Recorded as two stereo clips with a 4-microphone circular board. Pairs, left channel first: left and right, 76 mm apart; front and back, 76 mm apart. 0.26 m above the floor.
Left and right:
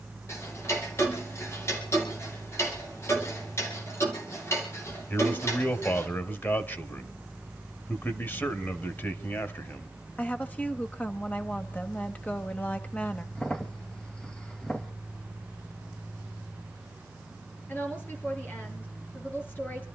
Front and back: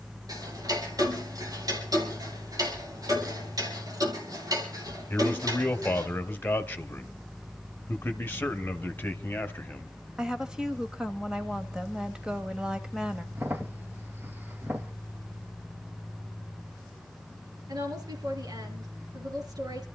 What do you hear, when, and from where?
0.3 s ticking: 145° left, 3.5 m
5.1 s a man speaking: 45° left, 1.5 m
10.2 s a woman speaking: 115° left, 1.0 m
13.3 s a crack: 155° left, 1.2 m
17.7 s a woman speaking: 155° left, 4 m